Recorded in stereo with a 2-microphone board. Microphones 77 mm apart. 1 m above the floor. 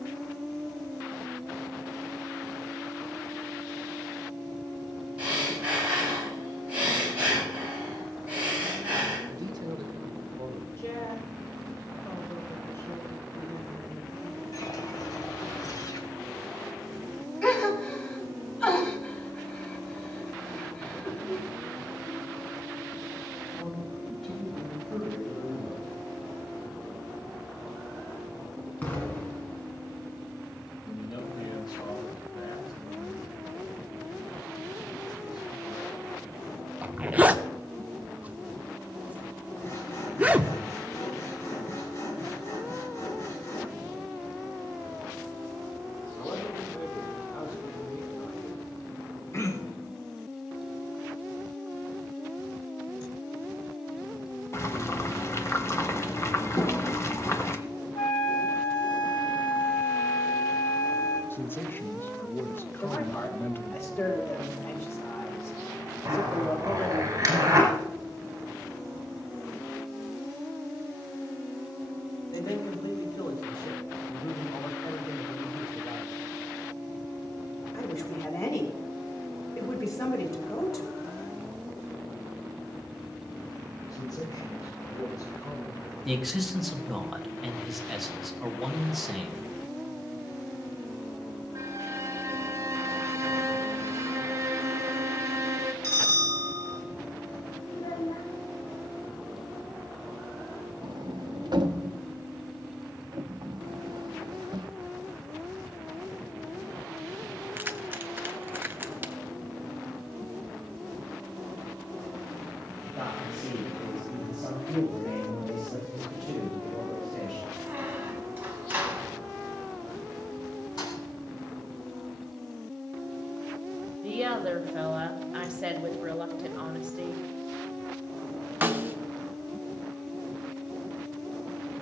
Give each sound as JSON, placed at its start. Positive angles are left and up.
{"t": 5.2, "sound": "breathing", "side_deg": -20, "distance_m": 7.0}
{"t": 9.3, "sound": "a man speaking", "side_deg": -55, "distance_m": 1.4}
{"t": 10.8, "sound": "a woman speaking", "side_deg": 35, "distance_m": 5.0}
{"t": 14.5, "sound": "a whoosh", "side_deg": 55, "distance_m": 1.7}
{"t": 17.4, "sound": "a gasp", "side_deg": 20, "distance_m": 2.5}
{"t": 23.6, "sound": "a man speaking", "side_deg": 0, "distance_m": 6.5}
{"t": 28.8, "sound": "an explosion", "side_deg": 25, "distance_m": 3.0}
{"t": 30.8, "sound": "a man speaking", "side_deg": 80, "distance_m": 5.0}
{"t": 36.8, "sound": "a zipper", "side_deg": -20, "distance_m": 0.6}
{"t": 39.6, "sound": "sawing", "side_deg": 40, "distance_m": 3.5}
{"t": 46.2, "sound": "a man speaking", "side_deg": 40, "distance_m": 1.4}
{"t": 49.3, "sound": "throat clearing", "side_deg": 40, "distance_m": 1.3}
{"t": 54.5, "sound": "boiling", "side_deg": 35, "distance_m": 1.1}
{"t": 56.6, "sound": "a snare drum", "side_deg": 80, "distance_m": 3.5}
{"t": 58.0, "sound": "a flute", "side_deg": 70, "distance_m": 2.0}
{"t": 61.3, "sound": "a man speaking", "side_deg": 30, "distance_m": 0.8}
{"t": 62.8, "sound": "a man speaking", "side_deg": 35, "distance_m": 3.0}
{"t": 66.0, "sound": "a zipper", "side_deg": -45, "distance_m": 5.0}
{"t": 72.3, "sound": "a man speaking", "side_deg": 70, "distance_m": 3.5}
{"t": 77.7, "sound": "a woman speaking", "side_deg": 50, "distance_m": 3.5}
{"t": 83.9, "sound": "a man speaking", "side_deg": 65, "distance_m": 4.0}
{"t": 86.0, "sound": "a man speaking", "side_deg": 0, "distance_m": 1.4}
{"t": 91.5, "sound": "a violin", "side_deg": -40, "distance_m": 0.8}
{"t": 95.8, "sound": "a bell", "side_deg": 35, "distance_m": 3.5}
{"t": 97.7, "sound": "a child speaking", "side_deg": 75, "distance_m": 1.7}
{"t": 100.8, "sound": "a sliding door", "side_deg": -70, "distance_m": 0.7}
{"t": 107.6, "sound": "keys jangling", "side_deg": -25, "distance_m": 0.6}
{"t": 113.0, "sound": "a man speaking", "side_deg": -5, "distance_m": 6.0}
{"t": 117.6, "sound": "a squeak", "side_deg": -25, "distance_m": 1.6}
{"t": 120.8, "sound": "a thud", "side_deg": 75, "distance_m": 5.0}
{"t": 124.0, "sound": "a woman speaking", "side_deg": -15, "distance_m": 1.5}
{"t": 128.6, "sound": "a snare drum", "side_deg": -25, "distance_m": 0.7}